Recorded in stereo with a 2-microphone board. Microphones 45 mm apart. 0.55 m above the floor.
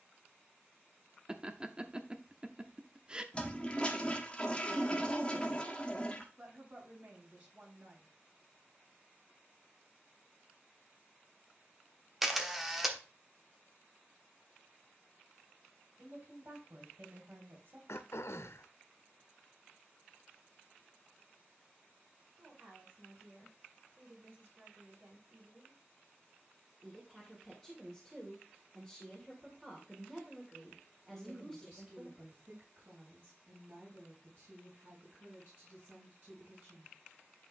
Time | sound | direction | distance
1.3 | laughter | 20° right (ahead or behind) | 0.8 m
3.3 | a toilet flushing | 25° left (ahead or behind) | 1.2 m
6.4 | a woman speaking | 30° right (ahead or behind) | 3.5 m
12.2 | a camera shutter | 5° right (ahead or behind) | 1.0 m
16.0 | a woman speaking | 45° right (ahead or behind) | 3.5 m
17.9 | throat clearing | 80° left | 0.6 m
22.4 | a woman speaking | 40° right (ahead or behind) | 4.5 m
26.8 | a woman speaking | 5° right (ahead or behind) | 2.5 m
31.1 | a woman speaking | 45° right (ahead or behind) | 6 m